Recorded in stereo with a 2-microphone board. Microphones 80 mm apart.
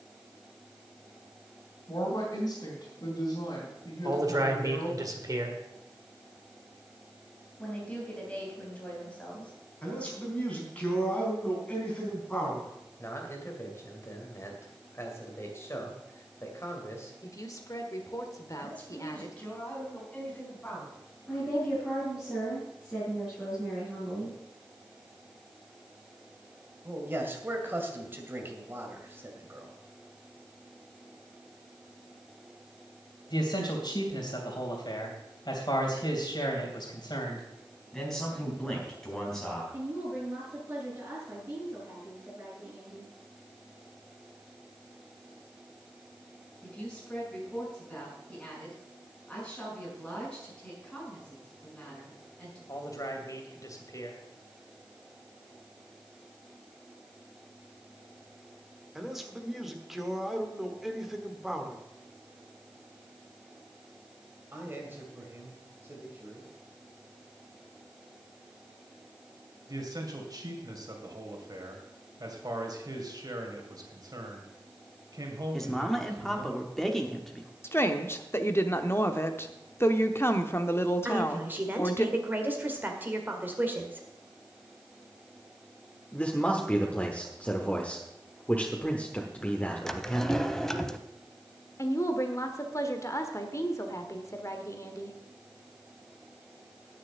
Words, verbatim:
Or what instinct, the design. All the dried meat would disappear. When they do get a day to enjoy themselves. And as for the music cure, I don't know anything about it. Non-intervention then meant, as the debate shown, that Congress... If you spread reports about it, he added... Cure, I don't know anything about it. I beg your pardon, sir, said Nurse Rosemary humbly. Oh, yes, we're accustomed to drinking water, said the girl. The essential cheapness of the whole affair, as far as his share in it was concerned. Then something blinked to one side. And you will bring lots of pleasure to us by being so happy, said Raggedy Andy. If you spread reports about it, he added, I shall be obliged to take cognizance of the matter, and to... All the dried meat could disappear. And as for the music cure, I don't know anything about it. I answer for him, said the curate. The essential cheapness of the whole affair, as far as his share in it was concerned, came home... His mama and papa were begging him to be... Strange that you did not know of it, though you come from the little town. I advise you then to pay the greatest respect to your father's wishes. This must be the place, said a voice, which the prince took to be that of the captain. And you will bring lots of pleasure to us by being so happy, said Raggedy Andy.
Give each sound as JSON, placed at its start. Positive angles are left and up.
{"t": 1.9, "sound": "a woman speaking", "side_deg": 50, "distance_m": 3.0}
{"t": 4.0, "sound": "a man speaking", "side_deg": -45, "distance_m": 2.0}
{"t": 7.6, "sound": "a woman speaking", "side_deg": 15, "distance_m": 3.0}
{"t": 9.8, "sound": "a man speaking", "side_deg": 15, "distance_m": 4.5}
{"t": 13.0, "sound": "a man speaking", "side_deg": 35, "distance_m": 2.5}
{"t": 17.2, "sound": "a woman speaking", "side_deg": 45, "distance_m": 1.4}
{"t": 18.6, "sound": "a man speaking", "side_deg": 20, "distance_m": 4.0}
{"t": 21.3, "sound": "a woman speaking", "side_deg": -5, "distance_m": 5.5}
{"t": 26.9, "sound": "a man speaking", "side_deg": -25, "distance_m": 1.9}
{"t": 33.3, "sound": "a man speaking", "side_deg": 65, "distance_m": 3.0}
{"t": 37.9, "sound": "a man speaking", "side_deg": 5, "distance_m": 4.5}
{"t": 39.7, "sound": "a woman speaking", "side_deg": -25, "distance_m": 6.5}
{"t": 46.6, "sound": "a woman speaking", "side_deg": 10, "distance_m": 6.0}
{"t": 52.7, "sound": "a man speaking", "side_deg": 45, "distance_m": 2.5}
{"t": 59.0, "sound": "a man speaking", "side_deg": -5, "distance_m": 1.4}
{"t": 64.5, "sound": "a man speaking", "side_deg": -30, "distance_m": 3.0}
{"t": 69.7, "sound": "a man speaking", "side_deg": -50, "distance_m": 2.5}
{"t": 75.5, "sound": "a man speaking", "side_deg": 5, "distance_m": 1.3}
{"t": 77.6, "sound": "a woman speaking", "side_deg": 35, "distance_m": 0.8}
{"t": 81.0, "sound": "a woman speaking", "side_deg": -25, "distance_m": 1.9}
{"t": 86.1, "sound": "a man speaking", "side_deg": 20, "distance_m": 1.1}
{"t": 89.9, "sound": "a drawer", "side_deg": 5, "distance_m": 0.7}
{"t": 91.8, "sound": "a woman speaking", "side_deg": 40, "distance_m": 1.3}